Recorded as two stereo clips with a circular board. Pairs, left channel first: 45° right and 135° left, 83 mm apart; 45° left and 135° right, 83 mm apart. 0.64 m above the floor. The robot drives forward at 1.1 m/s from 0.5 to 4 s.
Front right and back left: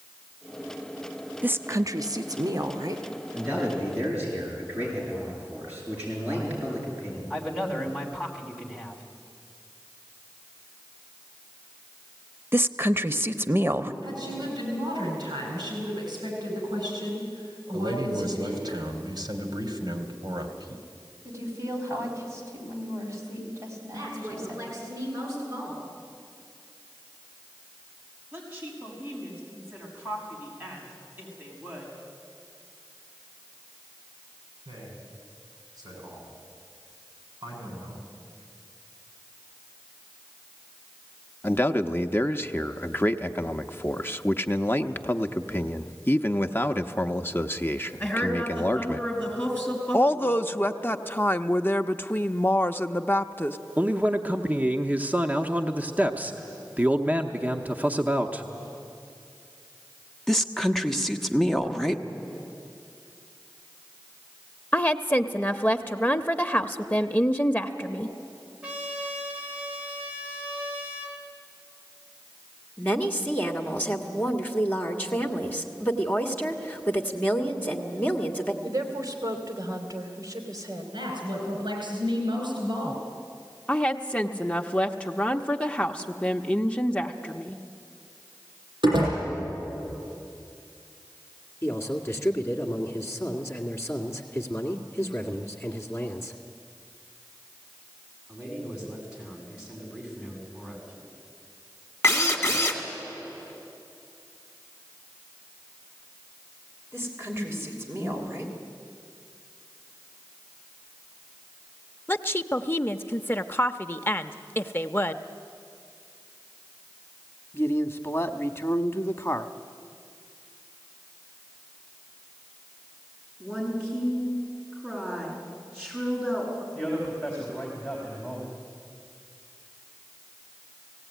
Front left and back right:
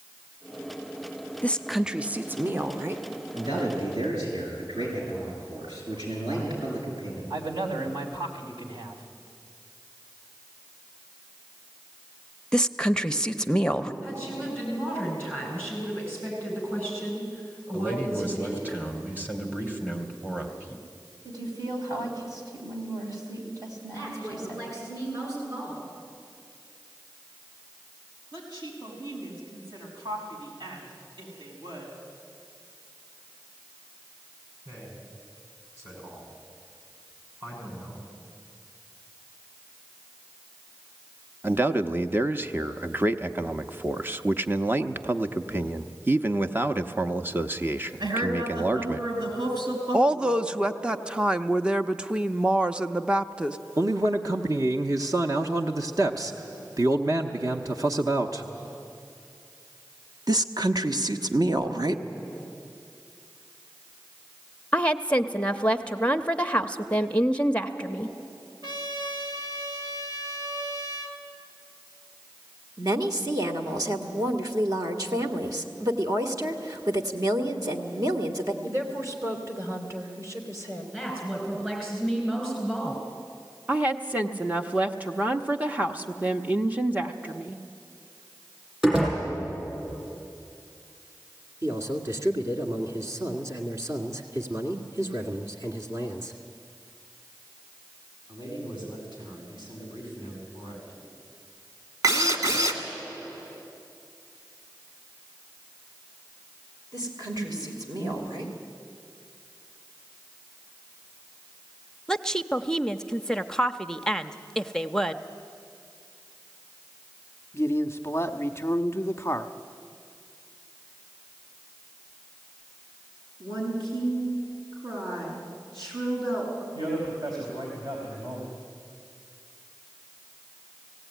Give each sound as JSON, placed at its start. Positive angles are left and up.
{"t": 1.4, "sound": "a woman speaking", "azimuth_deg": 90, "distance_m": 0.6}
{"t": 3.3, "sound": "a man speaking", "azimuth_deg": -150, "distance_m": 7.0}
{"t": 7.3, "sound": "a man speaking", "azimuth_deg": -130, "distance_m": 3.5}
{"t": 12.5, "sound": "a woman speaking", "azimuth_deg": 120, "distance_m": 0.7}
{"t": 14.0, "sound": "a woman speaking", "azimuth_deg": 165, "distance_m": 7.5}
{"t": 17.7, "sound": "a man speaking", "azimuth_deg": 160, "distance_m": 2.5}
{"t": 21.2, "sound": "a woman speaking", "azimuth_deg": -170, "distance_m": 4.0}
{"t": 23.9, "sound": "a woman speaking", "azimuth_deg": -175, "distance_m": 8.0}
{"t": 28.3, "sound": "a woman speaking", "azimuth_deg": -155, "distance_m": 6.0}
{"t": 34.6, "sound": "a man speaking", "azimuth_deg": 175, "distance_m": 6.5}
{"t": 41.4, "sound": "a man speaking", "azimuth_deg": -90, "distance_m": 0.6}
{"t": 48.0, "sound": "a woman speaking", "azimuth_deg": -115, "distance_m": 4.5}
{"t": 49.9, "sound": "a woman speaking", "azimuth_deg": -75, "distance_m": 0.5}
{"t": 53.8, "sound": "a man speaking", "azimuth_deg": -160, "distance_m": 0.8}
{"t": 60.3, "sound": "a woman speaking", "azimuth_deg": -130, "distance_m": 0.9}
{"t": 64.7, "sound": "a woman speaking", "azimuth_deg": -10, "distance_m": 0.7}
{"t": 68.6, "sound": "a trumpet", "azimuth_deg": -150, "distance_m": 2.5}
{"t": 72.8, "sound": "a woman speaking", "azimuth_deg": -110, "distance_m": 1.6}
{"t": 78.6, "sound": "a woman speaking", "azimuth_deg": 180, "distance_m": 3.0}
{"t": 80.9, "sound": "a woman speaking", "azimuth_deg": 150, "distance_m": 4.0}
{"t": 83.7, "sound": "a woman speaking", "azimuth_deg": -100, "distance_m": 0.8}
{"t": 88.8, "sound": "a door slam", "azimuth_deg": 145, "distance_m": 7.5}
{"t": 91.6, "sound": "a man speaking", "azimuth_deg": -95, "distance_m": 2.0}
{"t": 98.3, "sound": "a man speaking", "azimuth_deg": -140, "distance_m": 7.0}
{"t": 102.0, "sound": "a drill", "azimuth_deg": -100, "distance_m": 2.0}
{"t": 106.9, "sound": "a woman speaking", "azimuth_deg": -165, "distance_m": 3.0}
{"t": 112.1, "sound": "a woman speaking", "azimuth_deg": -30, "distance_m": 0.6}
{"t": 117.5, "sound": "a man speaking", "azimuth_deg": 0, "distance_m": 0.8}
{"t": 123.4, "sound": "a woman speaking", "azimuth_deg": -150, "distance_m": 7.5}
{"t": 126.8, "sound": "a man speaking", "azimuth_deg": -120, "distance_m": 4.0}